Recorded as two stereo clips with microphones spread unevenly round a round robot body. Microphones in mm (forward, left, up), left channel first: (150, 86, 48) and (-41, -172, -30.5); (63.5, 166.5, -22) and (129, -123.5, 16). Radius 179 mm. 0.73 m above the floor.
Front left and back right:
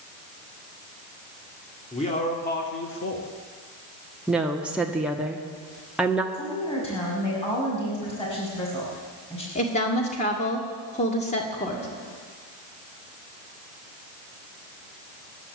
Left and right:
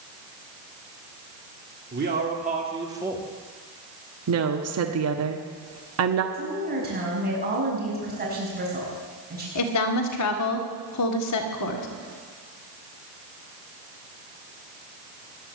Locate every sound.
1.9 s a man speaking: 25° right, 2.5 m; by 3.2 s 15° left, 1.8 m
4.3 s a woman speaking: 50° right, 1.4 m
6.3 s a woman speaking: 20° right, 5.5 m
9.6 s a woman speaking: 130° left, 1.8 m